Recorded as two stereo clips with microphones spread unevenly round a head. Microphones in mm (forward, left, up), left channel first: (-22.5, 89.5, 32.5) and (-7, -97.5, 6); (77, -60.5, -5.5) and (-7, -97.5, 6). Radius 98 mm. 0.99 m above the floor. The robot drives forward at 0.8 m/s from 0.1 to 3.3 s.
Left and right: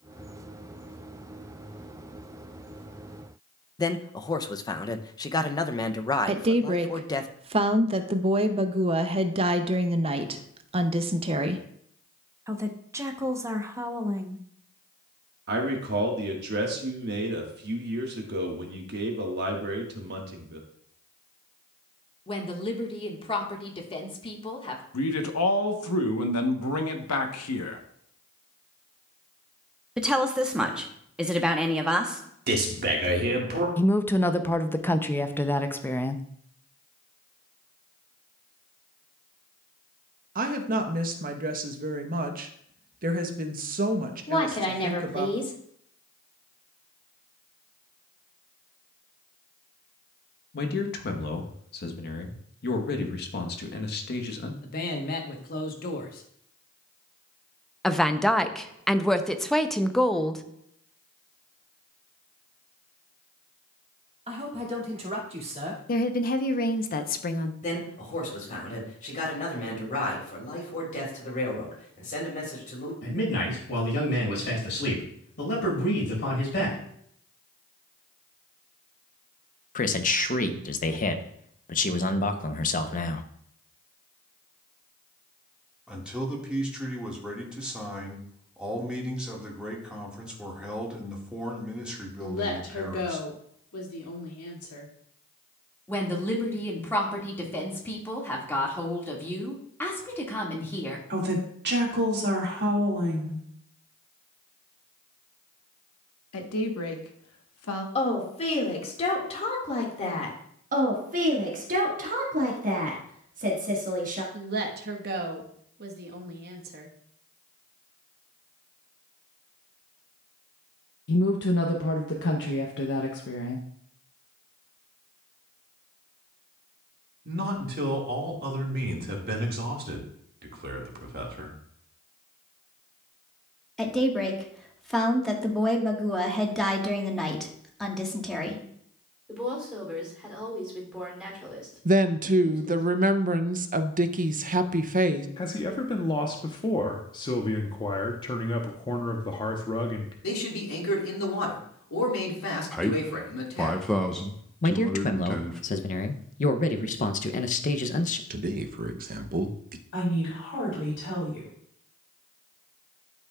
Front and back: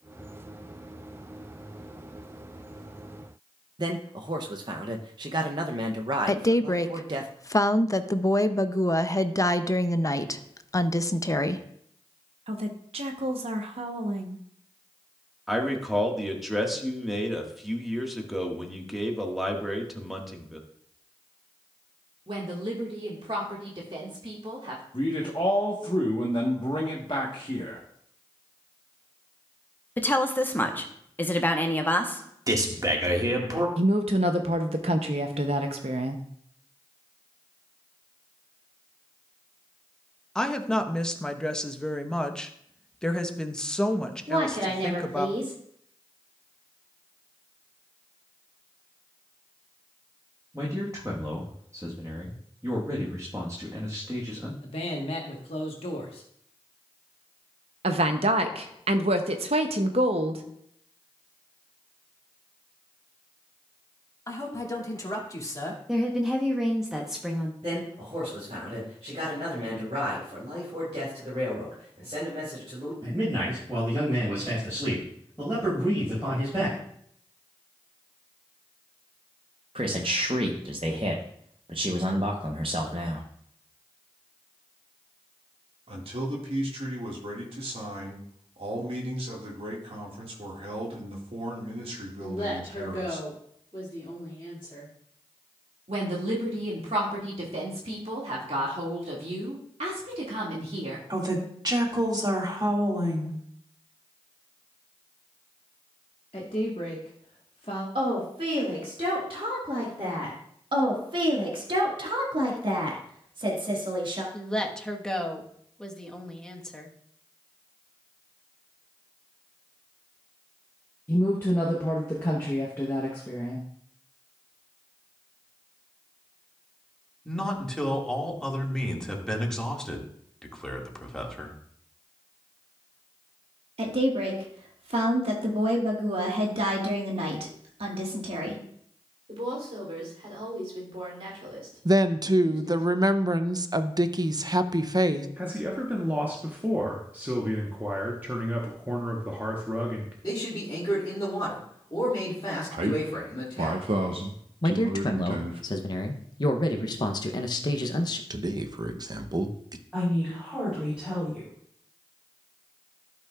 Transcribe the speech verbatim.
Then a horse was found, and she got another man to ride. At daybreak, death found that the boy Bagua had died during the night on dysentery. How the jackals are howling. I recall the address you made a few years ago when you gave a library to Muntingville. When the Liberty and Property Defense people have... Read it all through and then bring it back here. But tell us this much. Is it about any of us? This beggar here... He moved to another part of the country after that experience. I have not missed my dresses very much. There has been so much else to think about. Why could I never please? My dear Twemlow, says Veneri, your ready response to Anastasia's... Un- the band met with closed doors. A Van Dyke, and worth its weight in gold. I hope I don't interrupt you, sir. There had been heavy rains that spring. Then a horse was found, and she got another man to ride for life or death to the railroad and send a message to Lou. At midnight, while the young man was fast asleep, the leper breathed upon his back. Chris had shrieked as they hit, but she was unbuckling herself now. Until the peace treaty was ready to sign, all meetings of the Great Conference were held in the Foreign Ministry building in Paris. Let her go, was the only answer. When the Liberty and Property Defense people have got hold of you, ask me to come and hear. Oh, the jackals are howling. At daybreak, found... Oh, Felix, don't talk like that. Oh, Felix, don't talk like that, said Cicely Shaw. Let her go, was the only answer. He moved to another part of the country after that experience. Not until all other means have been exhausted, declared the professor. At daybreak, found that the boy Bagua had died during the night on dysentery. The Bolsovers had always been born naturalists. Then, too, the remembrance of Dickie's happy face. Has he ever been lost before? Sylvia inquired, turning up a corner of the hearth rug. And they should be anchored in the water, or made fast to a frame in the town. Five thousand. My dear Twemlow, says Veneri, your ready response to Anastasia's uns... Today, for example... I need hardly tell you.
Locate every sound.
3.8 s a man speaking: 165° left, 0.6 m
6.3 s a woman speaking: 25° right, 0.6 m
12.5 s a woman speaking: 160° right, 1.0 m
15.5 s a man speaking: 65° right, 1.6 m
22.3 s a woman speaking: 160° left, 1.4 m
24.9 s a man speaking: 90° left, 1.1 m
30.0 s a woman speaking: 15° right, 0.9 m
32.5 s a man speaking: 105° right, 1.7 m
33.8 s a woman speaking: 175° left, 0.6 m
40.4 s a woman speaking: 55° right, 1.0 m
44.3 s a woman speaking: 160° left, 1.7 m
50.5 s a man speaking: 130° left, 1.2 m
54.6 s a man speaking: 50° left, 1.2 m
57.8 s a woman speaking: 175° right, 0.6 m
64.3 s a man speaking: 25° right, 2.5 m
65.9 s a woman speaking: 110° left, 0.8 m
67.6 s a man speaking: 145° left, 3.5 m
73.0 s a man speaking: 125° left, 5 m
79.8 s a man speaking: 145° left, 0.8 m
85.9 s a man speaking: 165° right, 1.7 m
92.2 s a woman speaking: 90° left, 2.5 m
95.9 s a woman speaking: 175° left, 2 m
101.1 s a woman speaking: 115° right, 2 m
106.3 s a woman speaking: 80° left, 1.3 m
108.0 s a woman speaking: 155° left, 1.9 m
110.7 s a woman speaking: 130° right, 1.8 m
114.3 s a woman speaking: 55° right, 1.3 m
121.1 s a woman speaking: 85° left, 0.8 m
127.2 s a man speaking: 55° right, 1.9 m
133.8 s a woman speaking: 175° right, 1.5 m
139.3 s a woman speaking: 170° right, 3 m
141.8 s a woman speaking: 115° right, 0.6 m
145.4 s a man speaking: 145° left, 0.8 m
150.2 s a man speaking: 85° left, 2 m
152.7 s a man speaking: 170° right, 0.6 m
154.6 s a man speaking: 45° left, 0.6 m
158.3 s a man speaking: 115° right, 0.8 m
159.9 s a woman speaking: 120° left, 4.5 m